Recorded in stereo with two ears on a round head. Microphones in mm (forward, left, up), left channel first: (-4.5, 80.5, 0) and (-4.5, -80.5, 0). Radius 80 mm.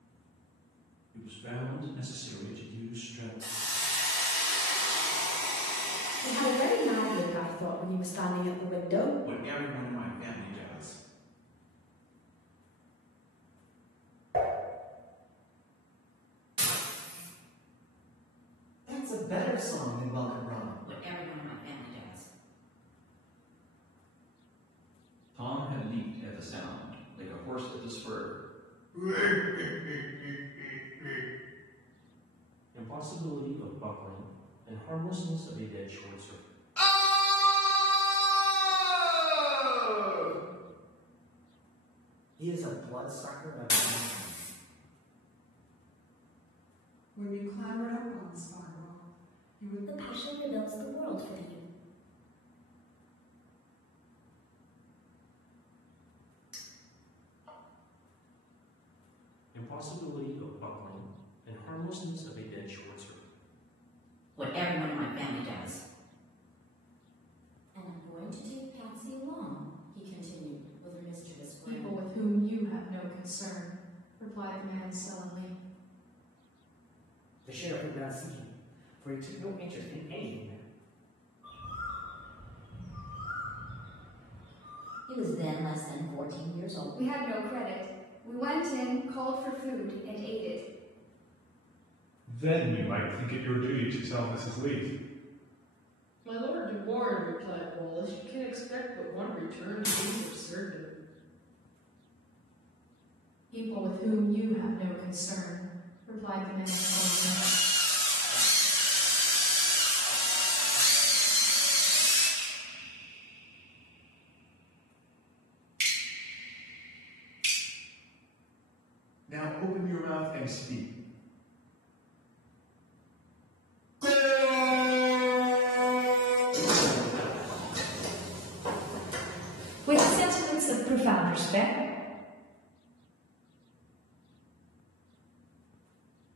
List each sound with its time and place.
1.1 s a man speaking: 50° right (ahead or behind), 1.3 m; by 3.3 s 35° right (ahead or behind), 0.9 m
3.4 s a hiss: 20° left (ahead or behind), 1.9 m
6.2 s a woman speaking: 55° left (ahead or behind), 0.6 m
9.2 s a woman speaking: 20° left (ahead or behind), 1.5 m
14.3 s dishes clattering: 55° right (ahead or behind), 1.5 m
16.6 s dishes clattering: 25° right (ahead or behind), 1.0 m
18.9 s a man speaking: 10° right (ahead or behind), 1.8 m
20.9 s a woman speaking: 55° right (ahead or behind), 1.2 m
25.4 s a man speaking: 35° right (ahead or behind), 1.1 m
28.9 s laughter: 10° right (ahead or behind), 1.3 m
32.7 s a man speaking: 20° right (ahead or behind), 0.9 m
36.8 s a scream: 10° left (ahead or behind), 0.6 m
42.4 s a man speaking: 20° right (ahead or behind), 0.7 m
43.7 s dishes clattering: 20° left (ahead or behind), 0.7 m
47.2 s a woman speaking: 40° left (ahead or behind), 1.3 m
49.9 s a woman speaking: 75° left (ahead or behind), 0.7 m
56.5 s a clink: 5° right (ahead or behind), 0.6 m
59.5 s a man speaking: 65° left (ahead or behind), 0.5 m
64.4 s a woman speaking: 5° right (ahead or behind), 1.4 m
67.8 s a woman speaking: 40° right (ahead or behind), 1.2 m
71.7 s a woman speaking: 30° left (ahead or behind), 1.1 m
77.5 s a man speaking: 5° left (ahead or behind), 1.0 m
81.4 s a bird: 10° right (ahead or behind), 1.5 m
85.1 s a woman speaking: 15° left (ahead or behind), 1.3 m
87.0 s a woman speaking: 5° right (ahead or behind), 1.2 m
92.3 s a man speaking: 5° left (ahead or behind), 0.8 m
96.2 s a woman speaking: centre (ahead or behind), 0.9 m
99.8 s dishes clattering: 20° left (ahead or behind), 0.7 m
103.5 s a woman speaking: 35° left (ahead or behind), 1.7 m
106.7 s a drill: 15° left (ahead or behind), 0.9 m
112.4 s dripping: 50° right (ahead or behind), 1.2 m
119.3 s a man speaking: centre (ahead or behind), 1.1 m
124.0 s a shout: 20° right (ahead or behind), 2.0 m
126.5 s a door slam: 30° right (ahead or behind), 1.0 m
129.9 s a woman speaking: 35° right (ahead or behind), 0.6 m